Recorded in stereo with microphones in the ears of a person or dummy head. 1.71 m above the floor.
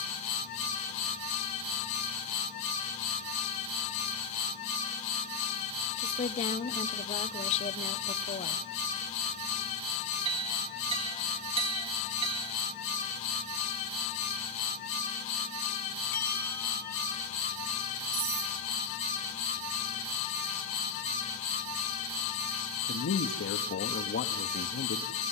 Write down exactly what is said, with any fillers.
She slid down onto the rug where she had knelt before. The means, therefore, of what was intended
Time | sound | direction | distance
6.0 | a woman speaking | 35° left (ahead or behind) | 1.2 m
10.2 | a clink | 30° right (ahead or behind) | 1.6 m
16.1 | a bell | 10° left (ahead or behind) | 3.5 m
18.1 | cutlery clinking | 45° right (ahead or behind) | 1.4 m
22.9 | a man speaking | 60° left (ahead or behind) | 1.2 m